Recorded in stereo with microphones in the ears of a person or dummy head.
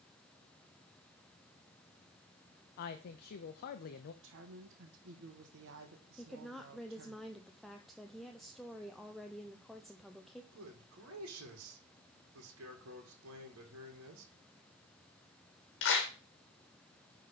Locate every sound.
2.8 s a woman speaking: 55° left (ahead or behind), 0.6 m
4.2 s a woman speaking: 65° right (ahead or behind), 1.3 m
6.2 s a woman speaking: centre (ahead or behind), 0.6 m
10.5 s a man speaking: 80° right, 2 m
15.8 s a clap: 65° left (ahead or behind), 1.4 m